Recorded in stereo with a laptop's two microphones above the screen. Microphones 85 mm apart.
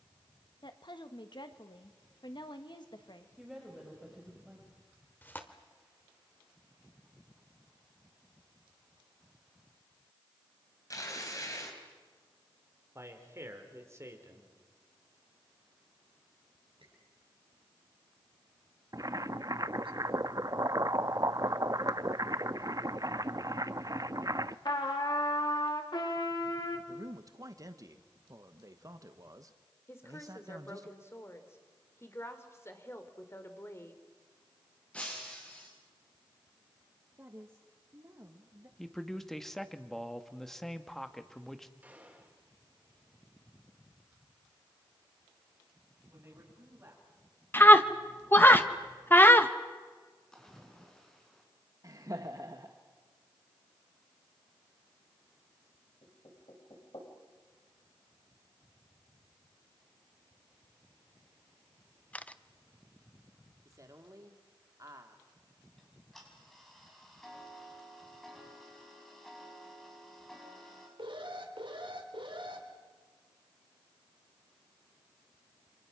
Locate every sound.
0.6 s a woman speaking: 60° left (ahead or behind), 1.6 m
3.4 s a woman speaking: 5° right (ahead or behind), 5 m
5.2 s tearing paper: 20° left (ahead or behind), 1.3 m
10.9 s tearing paper: 40° left (ahead or behind), 4.5 m
12.9 s a man speaking: 30° right (ahead or behind), 4 m
16.8 s a squeak: 85° right, 7 m
18.9 s boiling: 45° right (ahead or behind), 0.7 m
24.6 s a trumpet: 55° left (ahead or behind), 2.5 m
26.9 s a man speaking: 40° right (ahead or behind), 1.0 m
29.9 s a woman speaking: 30° left (ahead or behind), 3 m
34.9 s breaking glass: 15° left (ahead or behind), 6 m
37.2 s a woman speaking: 30° right (ahead or behind), 1.4 m
38.8 s a man speaking: 5° left (ahead or behind), 1.7 m
41.8 s a gunshot: 20° right (ahead or behind), 2 m
46.1 s a man speaking: 30° right (ahead or behind), 8 m
47.5 s a scream: 25° left (ahead or behind), 0.8 m
50.3 s a splash: 5° left (ahead or behind), 6 m
51.8 s laughter: 40° right (ahead or behind), 1.5 m
56.0 s knocking: 60° left (ahead or behind), 3.5 m
62.1 s a camera shutter: 15° left (ahead or behind), 0.7 m
63.6 s a woman speaking: 40° right (ahead or behind), 2 m
65.8 s ticking: centre (ahead or behind), 7.5 m
71.0 s an alarm: 75° right (ahead or behind), 3 m